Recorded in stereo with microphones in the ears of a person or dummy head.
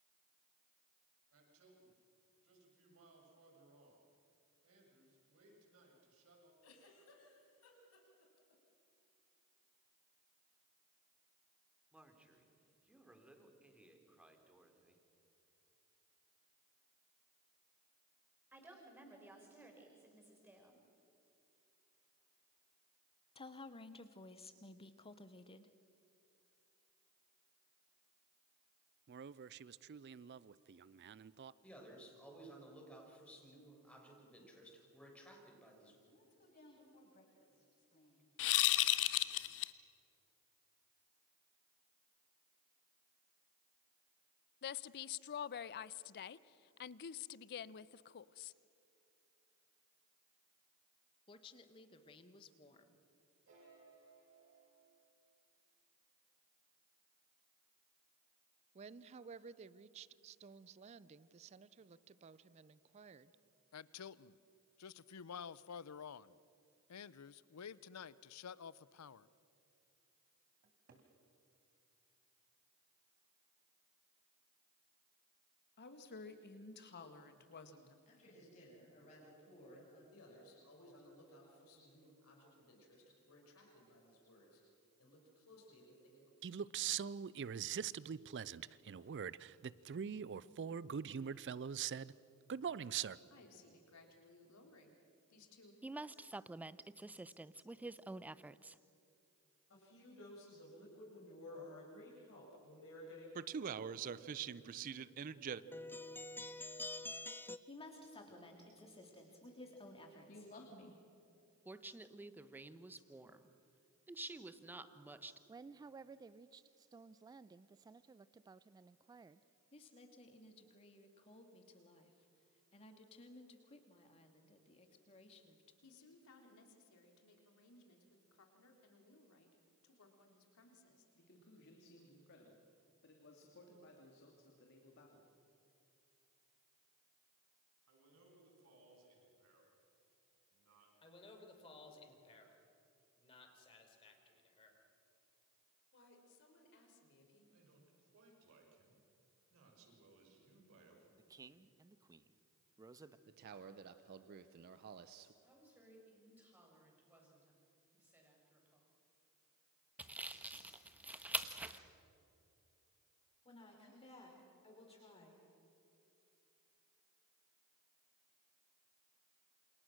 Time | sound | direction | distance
1.3 | a man speaking | 80° right | 7.5 m
6.6 | a giggle | 80° left | 4.5 m
11.9 | a man speaking | 10° right (ahead or behind) | 3.5 m
18.5 | a woman speaking | 10° right (ahead or behind) | 4.5 m
23.4 | a woman speaking | 25° left (ahead or behind) | 1.0 m
29.1 | a man speaking | 50° right (ahead or behind) | 0.6 m
31.6 | a man speaking | 5° left (ahead or behind) | 6.5 m
36.1 | a woman speaking | 45° left (ahead or behind) | 10 m
38.4 | a whoosh | 65° left (ahead or behind) | 0.9 m
44.6 | a woman speaking | 55° left (ahead or behind) | 0.7 m
51.3 | a woman speaking | 25° left (ahead or behind) | 1.9 m
53.5 | a piano | 80° right | 9.5 m
58.8 | a woman speaking | 35° right (ahead or behind) | 0.9 m
63.7 | a man speaking | 85° left | 0.7 m
70.6 | a cupboard door | 50° right (ahead or behind) | 2.5 m
75.8 | a woman speaking | 50° left (ahead or behind) | 1.8 m
78.0 | a man speaking | 40° left (ahead or behind) | 7.5 m
80.1 | a man speaking | 80° left | 5.5 m
86.4 | a man speaking | 55° right (ahead or behind) | 0.7 m
93.3 | a woman speaking | 80° left | 4 m
95.8 | a woman speaking | 10° right (ahead or behind) | 0.7 m
99.7 | a woman speaking | 65° left (ahead or behind) | 7.5 m
103.3 | a man speaking | 45° right (ahead or behind) | 1.0 m
105.7 | a guitar | 10° left (ahead or behind) | 0.6 m
107.7 | a woman speaking | 25° left (ahead or behind) | 3.5 m
110.3 | a woman speaking | 40° left (ahead or behind) | 2.5 m
111.7 | a woman speaking | 10° right (ahead or behind) | 1.2 m
115.5 | a woman speaking | 20° right (ahead or behind) | 0.5 m
119.7 | a woman speaking | 30° left (ahead or behind) | 2 m
125.8 | a woman speaking | 75° left (ahead or behind) | 3.5 m
131.2 | a man speaking | 55° left (ahead or behind) | 3 m
137.9 | a man speaking | 85° right | 9.5 m
141.0 | a man speaking | 30° left (ahead or behind) | 4.5 m
145.9 | a woman speaking | 65° left (ahead or behind) | 5 m
147.5 | a man speaking | 75° right (ahead or behind) | 7 m
151.2 | a man speaking | 20° right (ahead or behind) | 1.1 m
153.3 | a man speaking | 55° right (ahead or behind) | 0.9 m
155.4 | a woman speaking | 10° right (ahead or behind) | 8 m
160.0 | sawing | 10° right (ahead or behind) | 1.2 m
163.4 | a woman speaking | 30° left (ahead or behind) | 6 m